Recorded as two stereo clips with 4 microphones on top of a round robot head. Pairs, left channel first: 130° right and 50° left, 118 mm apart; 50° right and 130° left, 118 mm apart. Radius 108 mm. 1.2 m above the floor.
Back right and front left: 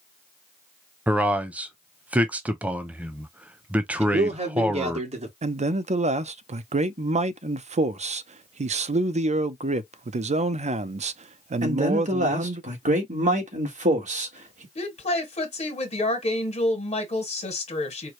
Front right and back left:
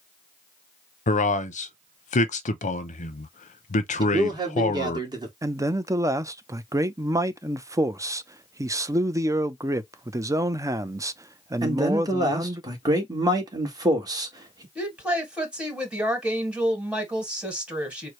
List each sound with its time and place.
1.1 s a man speaking: 30° right, 0.6 m
4.0 s a man speaking: 75° left, 1.5 m
5.4 s a man speaking: 65° left, 0.5 m
11.6 s a man speaking: 70° left, 1.4 m
14.8 s a woman speaking: 150° right, 1.5 m